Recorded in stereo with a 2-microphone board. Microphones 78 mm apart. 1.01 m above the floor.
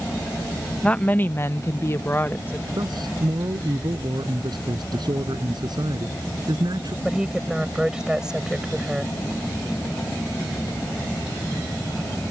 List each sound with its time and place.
0.8 s a woman speaking: 15° left (ahead or behind); by 2.7 s 20° left (ahead or behind)
2.8 s a man speaking: 65° right (ahead or behind)
7.0 s a woman speaking: 10° right (ahead or behind)